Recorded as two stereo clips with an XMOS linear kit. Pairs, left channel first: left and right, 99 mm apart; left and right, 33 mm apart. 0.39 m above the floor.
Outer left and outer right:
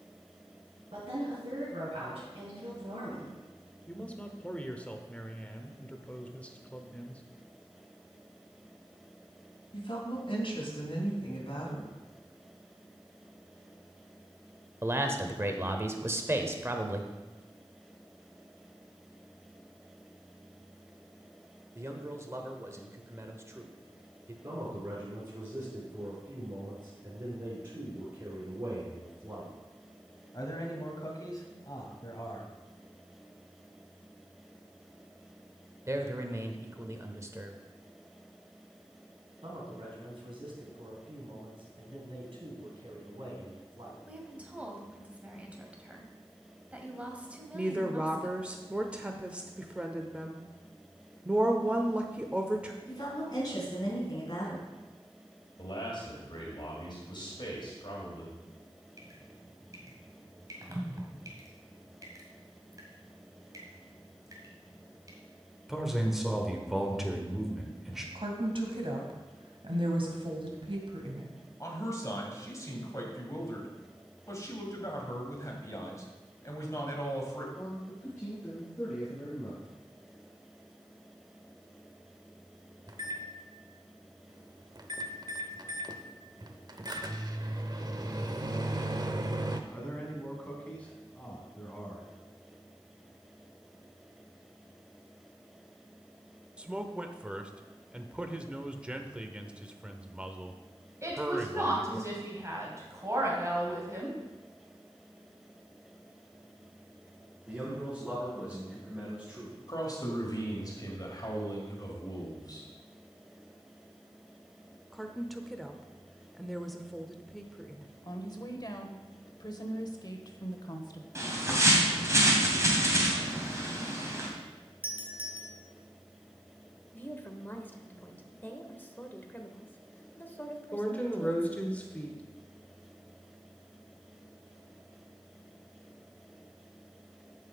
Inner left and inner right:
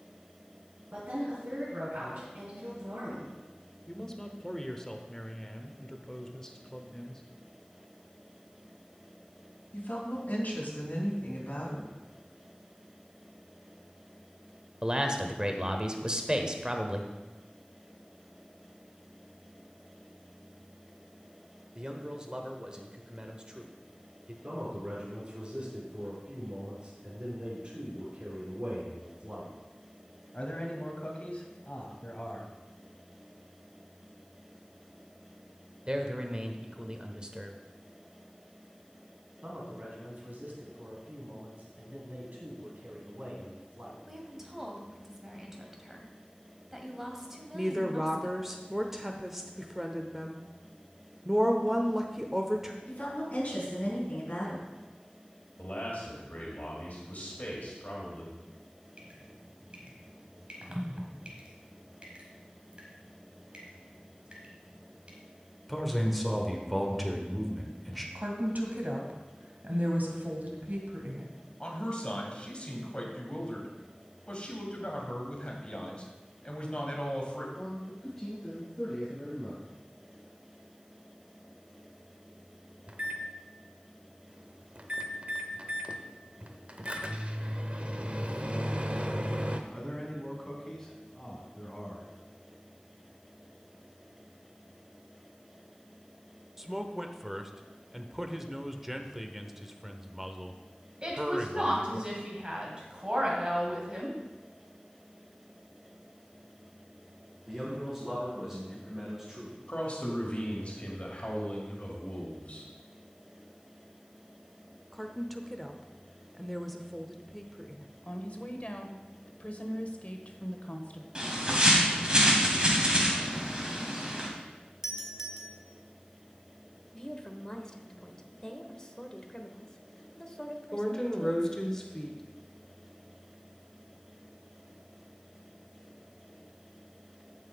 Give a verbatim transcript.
But then a third broke out and killed Norman. You must not flurry yourself, Mary Ann, interposed Missus Clubkins. You felt no interest in anything about it. The last of the great lobbies was space, probably. The young girl's lover was in Cucumetto's troop. Some of the regiments resisted for a few moments, and then they too were carried away in flight. Are there any more cookies? Ah, there are. There they remained equally undisturbed. Some of the regiments resisted for a few moments, and then they too were carried away in flight. We have been told, Princess Mary interrupted her, that you lost two million. Neither robbers nor Tempest befriended them, nor one lucky overturn. We felt no interest in anything about it. The last of the great lobbies was space, probably. Tarzan saw the involuntary movement, and Carton took it up, and there was a folded paper in it. On her side, she seemed quite bewildered, but she looked about her with happy eyes, and was not at all afraid. On the fifteenth and thirtieth of every month. Are there any more cookies? Ah, there are. Smoke went first, and put his nose gently against his friend's muzzle. It was not as if he had Coronel with him. The young girl's lover was in Cucumetto's troop. Across the ravines came the howling of wolves. Carton took it up, and there was a folded paper in it. On his way down, the prisoner escaped from the constable. Viewed from my standpoint, they are sordid criminals. The sort of Thornton rose to his feet.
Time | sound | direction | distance
0.9 | a woman speaking | 70° right (ahead or behind) | 5 m
3.9 | a man speaking | 15° left (ahead or behind) | 0.9 m
9.7 | a woman speaking | 60° left (ahead or behind) | 3.5 m
14.8 | a man speaking | 25° right (ahead or behind) | 1.0 m
21.8 | a man speaking | 30° right (ahead or behind) | 1.2 m
24.4 | a man speaking | 45° right (ahead or behind) | 4.5 m
30.3 | a man speaking | 40° left (ahead or behind) | 2 m
35.9 | a man speaking | 30° right (ahead or behind) | 1.0 m
39.4 | a man speaking | 60° right (ahead or behind) | 3 m
44.0 | a woman speaking | 10° right (ahead or behind) | 1.9 m
47.5 | a woman speaking | 15° right (ahead or behind) | 0.8 m
52.9 | a woman speaking | 40° left (ahead or behind) | 5 m
55.6 | a man speaking | 55° left (ahead or behind) | 2 m
59.0 | dripping | 35° right (ahead or behind) | 2 m
65.7 | a man speaking | 5° right (ahead or behind) | 1.6 m
68.2 | a woman speaking | 65° right (ahead or behind) | 2 m
71.6 | a man speaking | 30° left (ahead or behind) | 2.5 m
77.5 | a man speaking | 20° left (ahead or behind) | 3.5 m
82.9 | a microwave | 45° right (ahead or behind) | 0.8 m
89.7 | a man speaking | 15° left (ahead or behind) | 2.5 m
96.6 | a man speaking | 10° right (ahead or behind) | 0.8 m
101.0 | a woman speaking | 30° right (ahead or behind) | 3 m
107.5 | a man speaking | centre (ahead or behind) | 3.5 m
109.7 | a man speaking | 40° left (ahead or behind) | 1.7 m
114.9 | a woman speaking | centre (ahead or behind) | 0.8 m
118.0 | a woman speaking | 40° left (ahead or behind) | 1.2 m
121.2 | a bird | 30° right (ahead or behind) | 2.5 m
124.8 | a doorbell | 15° right (ahead or behind) | 1.7 m
126.9 | a woman speaking | 20° left (ahead or behind) | 1.1 m
130.7 | a woman speaking | 15° left (ahead or behind) | 1.3 m